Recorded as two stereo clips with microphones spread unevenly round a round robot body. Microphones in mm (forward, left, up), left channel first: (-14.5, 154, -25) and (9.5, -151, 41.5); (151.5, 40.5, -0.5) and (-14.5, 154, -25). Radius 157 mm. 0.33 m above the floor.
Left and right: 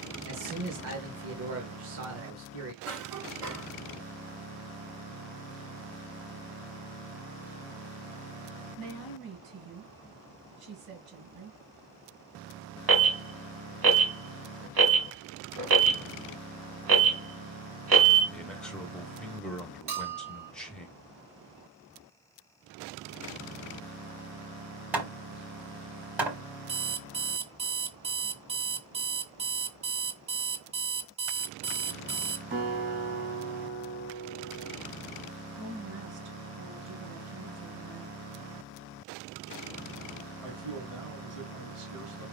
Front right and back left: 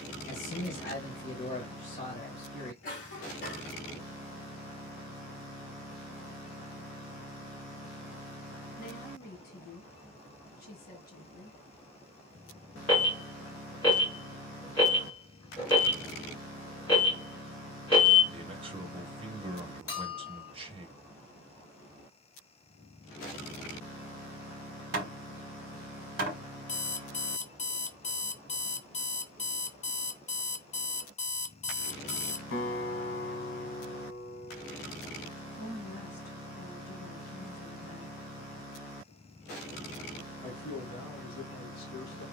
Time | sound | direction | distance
0.3 | a man speaking | 65° right | 1.2 m
2.8 | a cough | 40° right | 2.5 m
8.8 | a woman speaking | 65° right | 2.5 m
12.9 | an alarm | 110° right | 2.5 m
18.3 | a man speaking | 160° left | 0.9 m
19.9 | a bell | 45° right | 3.5 m
24.9 | hammering | 175° right | 0.9 m
26.7 | an alarm clock | 10° right | 0.7 m
32.5 | a guitar | 25° right | 3 m
35.5 | a woman speaking | 85° right | 3.5 m
40.4 | a man speaking | 60° right | 3 m